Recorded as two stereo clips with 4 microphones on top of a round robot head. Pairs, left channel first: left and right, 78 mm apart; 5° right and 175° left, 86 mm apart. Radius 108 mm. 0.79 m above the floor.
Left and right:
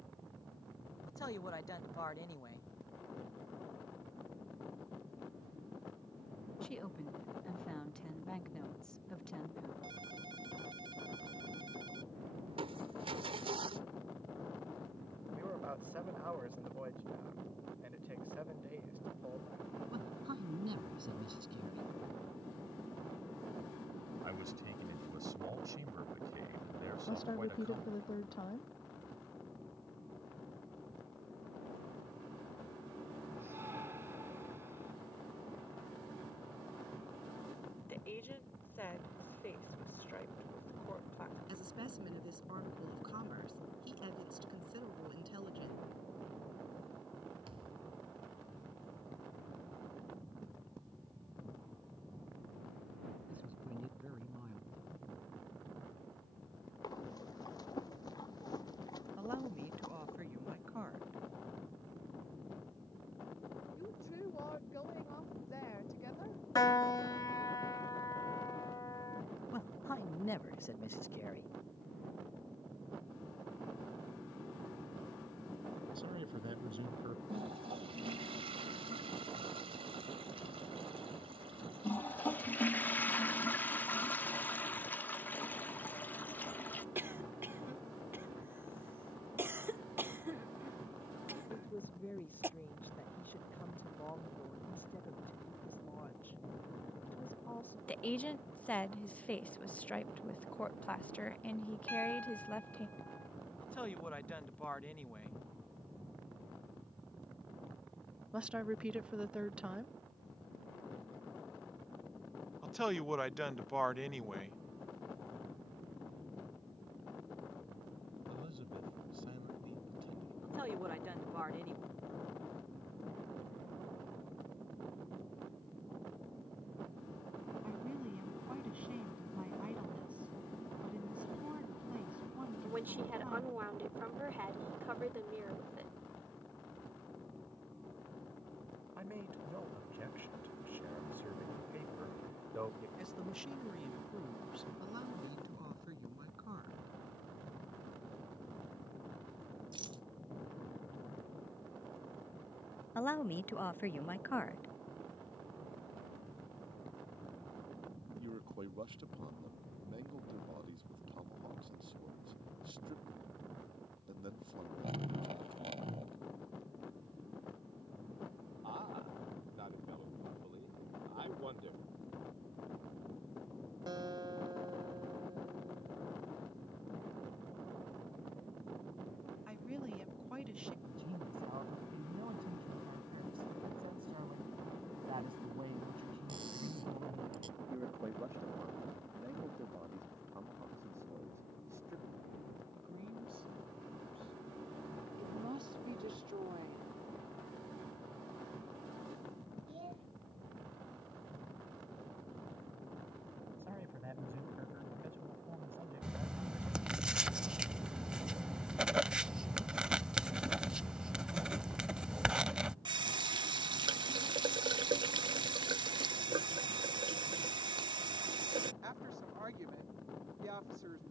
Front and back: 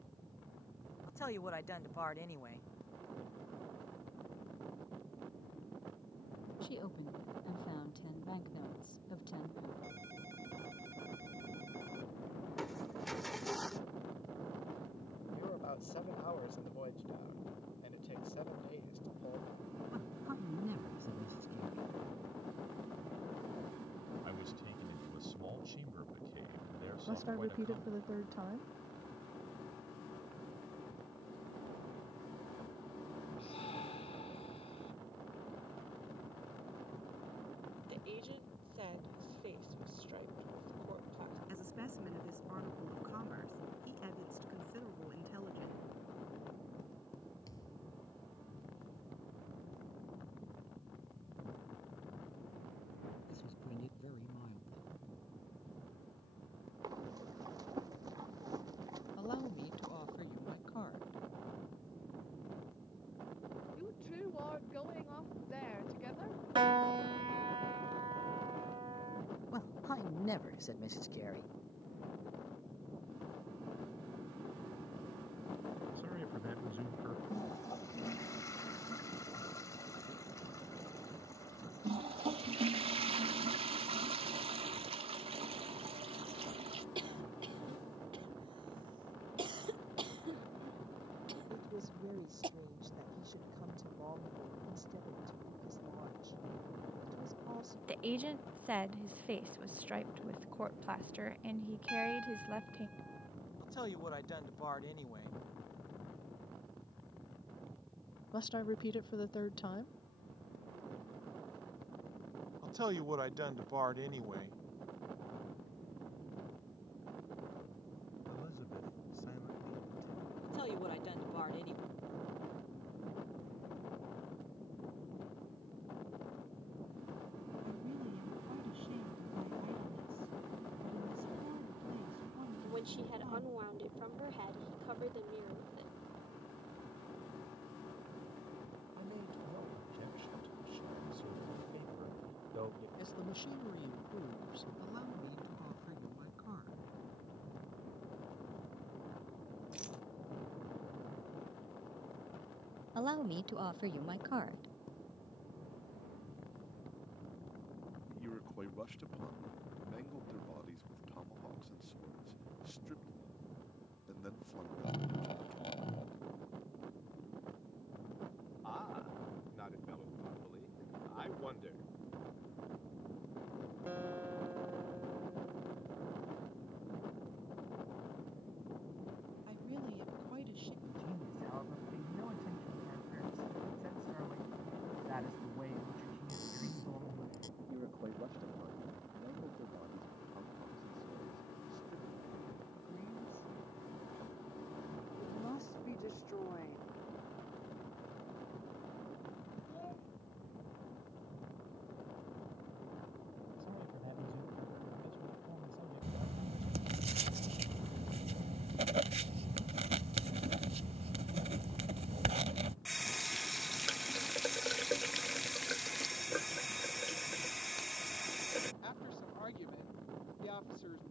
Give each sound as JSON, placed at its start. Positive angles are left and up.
{"t": 1.1, "sound": "a man speaking", "azimuth_deg": 55}
{"t": 6.6, "sound": "a woman speaking", "azimuth_deg": 10}
{"t": 9.8, "sound": "a ringtone", "azimuth_deg": -120}
{"t": 12.5, "sound": "crushing", "azimuth_deg": -95}
{"t": 15.3, "sound": "a man speaking", "azimuth_deg": -15}
{"t": 19.9, "sound": "a man speaking", "azimuth_deg": -115}
{"t": 24.2, "sound": "a man speaking", "azimuth_deg": -135}
{"t": 27.1, "sound": "a woman speaking", "azimuth_deg": 120}
{"t": 33.4, "sound": "a shout", "azimuth_deg": -20}
{"t": 37.9, "sound": "a woman speaking", "azimuth_deg": 160}
{"t": 41.5, "sound": "a woman speaking", "azimuth_deg": -115}
{"t": 47.5, "sound": "a thud", "azimuth_deg": -60}
{"t": 53.3, "sound": "a man speaking", "azimuth_deg": -15}
{"t": 56.8, "sound": "breathing", "azimuth_deg": 130}
{"t": 59.2, "sound": "a woman speaking", "azimuth_deg": -25}
{"t": 63.8, "sound": "a woman speaking", "azimuth_deg": 70}
{"t": 66.5, "sound": "a piano", "azimuth_deg": 140}
{"t": 69.5, "sound": "a man speaking", "azimuth_deg": 40}
{"t": 76.0, "sound": "a man speaking", "azimuth_deg": -110}
{"t": 77.3, "sound": "a toilet flushing", "azimuth_deg": -65}
{"t": 81.8, "sound": "a toilet flushing", "azimuth_deg": 160}
{"t": 87.0, "sound": "a cough", "azimuth_deg": -150}
{"t": 91.5, "sound": "a woman speaking", "azimuth_deg": 155}
{"t": 97.9, "sound": "a woman speaking", "azimuth_deg": 130}
{"t": 101.9, "sound": "a piano", "azimuth_deg": 110}
{"t": 103.6, "sound": "a man speaking", "azimuth_deg": 20}
{"t": 108.3, "sound": "a woman speaking", "azimuth_deg": -10}
{"t": 112.6, "sound": "a man speaking", "azimuth_deg": -175}
{"t": 118.3, "sound": "a man speaking", "azimuth_deg": -65}
{"t": 120.4, "sound": "a man speaking", "azimuth_deg": -20}
{"t": 127.6, "sound": "a woman speaking", "azimuth_deg": -165}
{"t": 132.6, "sound": "a woman speaking", "azimuth_deg": -155}
{"t": 138.9, "sound": "a man speaking", "azimuth_deg": -155}
{"t": 143.0, "sound": "a man speaking", "azimuth_deg": -5}
{"t": 144.8, "sound": "a woman speaking", "azimuth_deg": -130}
{"t": 149.7, "sound": "a rattle", "azimuth_deg": -105}
{"t": 152.9, "sound": "a woman speaking", "azimuth_deg": 155}
{"t": 158.1, "sound": "a man speaking", "azimuth_deg": -95}
{"t": 164.8, "sound": "dripping", "azimuth_deg": -50}
{"t": 168.6, "sound": "a man speaking", "azimuth_deg": -90}
{"t": 173.9, "sound": "a guitar", "azimuth_deg": -115}
{"t": 179.5, "sound": "a woman speaking", "azimuth_deg": -165}
{"t": 180.8, "sound": "a man speaking", "azimuth_deg": -105}
{"t": 186.3, "sound": "cutlery clinking", "azimuth_deg": -60}
{"t": 187.6, "sound": "a man speaking", "azimuth_deg": -145}
{"t": 192.7, "sound": "a woman speaking", "azimuth_deg": -75}
{"t": 195.2, "sound": "a woman speaking", "azimuth_deg": -65}
{"t": 199.7, "sound": "a child speaking", "azimuth_deg": -75}
{"t": 203.6, "sound": "a man speaking", "azimuth_deg": -155}
{"t": 206.0, "sound": "writing", "azimuth_deg": -165}
{"t": 212.8, "sound": "a running tap", "azimuth_deg": -95}
{"t": 218.8, "sound": "a woman speaking", "azimuth_deg": -35}